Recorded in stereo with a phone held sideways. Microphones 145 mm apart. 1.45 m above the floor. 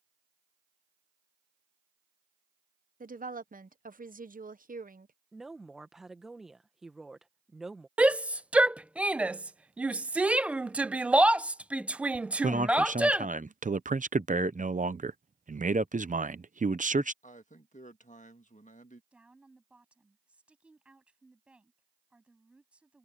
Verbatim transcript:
The development of residual hearing. No more Patagonia, he roared. No more. Mister Penis, you seem to be lost between two mountains. Went on for some time, till the prince could bear it no longer, and made up his mind he would search. I think there are times when Andy. Down on the bottom, sticking out from the bank, are the roots of the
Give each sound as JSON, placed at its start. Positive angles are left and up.
{"t": 3.0, "sound": "a woman speaking", "side_deg": -75}
{"t": 5.3, "sound": "a woman speaking", "side_deg": -5}
{"t": 8.0, "sound": "a shout", "side_deg": -10}
{"t": 12.4, "sound": "a man speaking", "side_deg": -65}
{"t": 17.2, "sound": "a man speaking", "side_deg": 60}
{"t": 19.1, "sound": "a woman speaking", "side_deg": -5}